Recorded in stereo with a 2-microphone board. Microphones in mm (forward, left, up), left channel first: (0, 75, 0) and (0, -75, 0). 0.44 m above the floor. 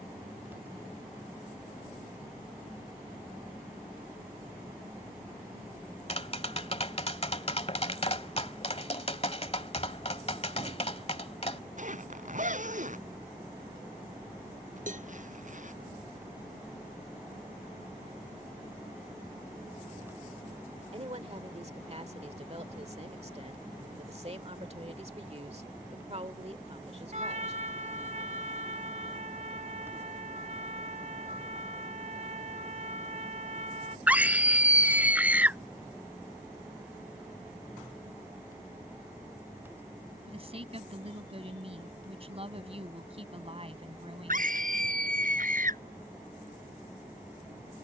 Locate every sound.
6.1 s tapping: 40° left (ahead or behind)
11.8 s a zipper: 55° right (ahead or behind)
14.9 s a cowbell: 60° right (ahead or behind)
20.9 s a woman speaking: 45° right (ahead or behind)
27.1 s a trumpet: 55° right (ahead or behind)
34.1 s a scream: 10° right (ahead or behind)
40.3 s a woman speaking: 40° right (ahead or behind)
44.3 s a scream: 65° right (ahead or behind)